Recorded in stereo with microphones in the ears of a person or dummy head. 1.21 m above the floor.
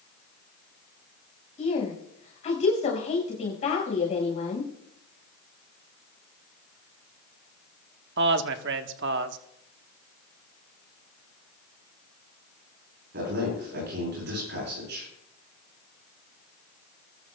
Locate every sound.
1.6 s a woman speaking: 40° left (ahead or behind), 5 m
8.2 s a man speaking: 75° right (ahead or behind), 1.1 m
13.1 s a man speaking: 55° right (ahead or behind), 9 m